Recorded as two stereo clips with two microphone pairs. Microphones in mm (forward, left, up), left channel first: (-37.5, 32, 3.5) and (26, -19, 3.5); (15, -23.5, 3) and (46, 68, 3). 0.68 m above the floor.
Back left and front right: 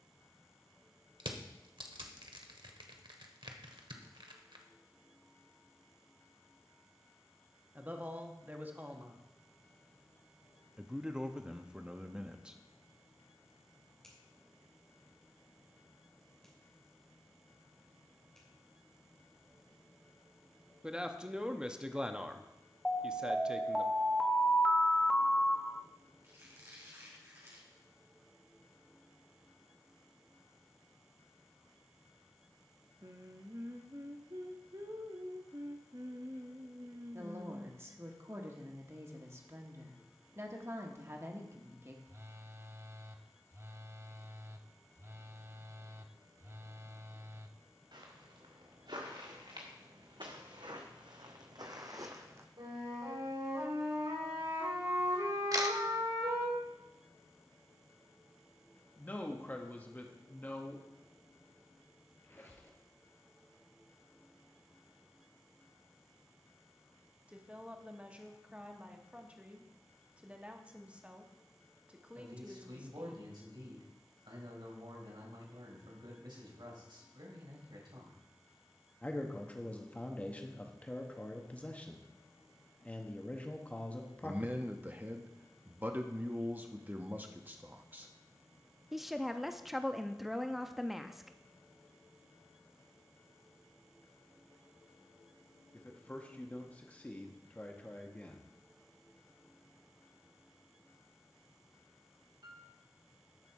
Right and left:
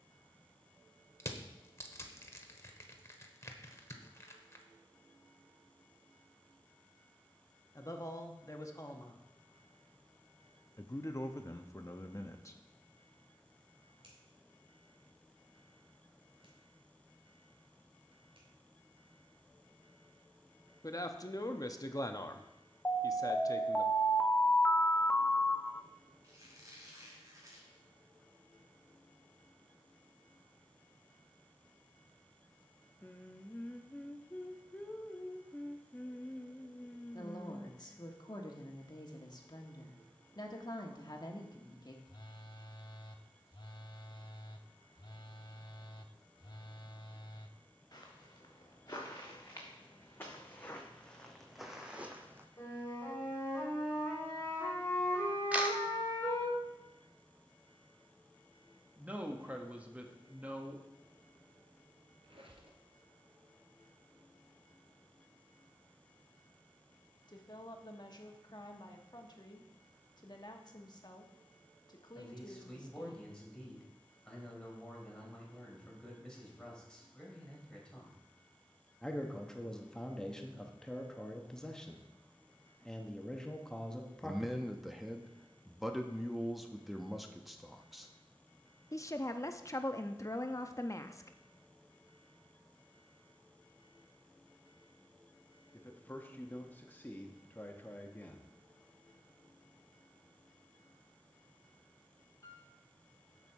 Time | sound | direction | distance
1.2 | crushing | 45° right | 1.2 m
7.8 | a man speaking | 90° right | 1.0 m
10.8 | a man speaking | 105° right | 0.6 m
14.0 | a finger snap | 55° left | 3 m
20.8 | a man speaking | 115° right | 0.7 m
22.9 | an alarm | 150° right | 0.8 m
26.2 | a squeak | 20° left | 3.5 m
33.0 | singing | 40° right | 0.8 m
37.1 | a woman speaking | 85° right | 1.4 m
42.0 | a phone buzzing | 90° right | 0.7 m
47.9 | footsteps | 60° right | 3.5 m
52.6 | a flute | 50° right | 4 m
55.5 | a camera shutter | straight ahead | 1.1 m
59.0 | a man speaking | 115° left | 1.1 m
62.2 | a squeak | 80° left | 1.8 m
67.3 | a woman speaking | 110° right | 1.2 m
72.2 | a man speaking | 30° right | 3.5 m
79.0 | a man speaking | 175° left | 1.0 m
84.2 | a man speaking | 10° right | 0.8 m
88.9 | a woman speaking | 125° right | 0.5 m
95.7 | a man speaking | 165° right | 1.1 m
102.4 | a piano | 60° right | 1.6 m